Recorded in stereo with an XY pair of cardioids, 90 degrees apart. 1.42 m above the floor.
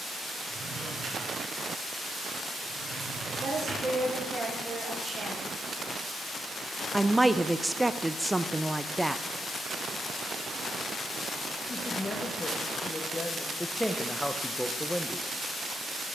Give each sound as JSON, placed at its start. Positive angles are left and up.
{"t": 0.5, "sound": "a drawer", "azimuth_deg": -65, "distance_m": 4.5}
{"t": 3.4, "sound": "a woman speaking", "azimuth_deg": -60, "distance_m": 3.5}
{"t": 6.9, "sound": "a woman speaking", "azimuth_deg": -5, "distance_m": 0.6}
{"t": 11.6, "sound": "a woman speaking", "azimuth_deg": 35, "distance_m": 1.2}
{"t": 13.6, "sound": "a man speaking", "azimuth_deg": 5, "distance_m": 0.9}